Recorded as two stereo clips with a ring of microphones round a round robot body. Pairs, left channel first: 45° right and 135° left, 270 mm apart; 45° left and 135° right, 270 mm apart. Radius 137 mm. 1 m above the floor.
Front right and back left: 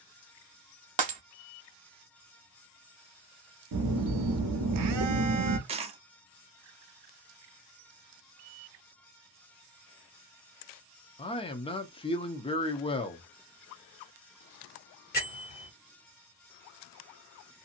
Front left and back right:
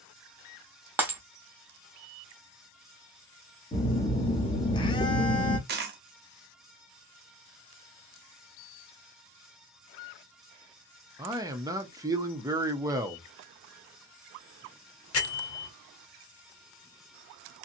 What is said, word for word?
I am not feeling very well.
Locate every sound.
1.0 s breaking glass: 150° left, 0.6 m
3.7 s a phone buzzing: 115° left, 0.6 m
5.7 s a dropped coin: 165° right, 0.5 m
11.2 s a man speaking: 75° right, 0.5 m
15.1 s a bell: 10° left, 1.4 m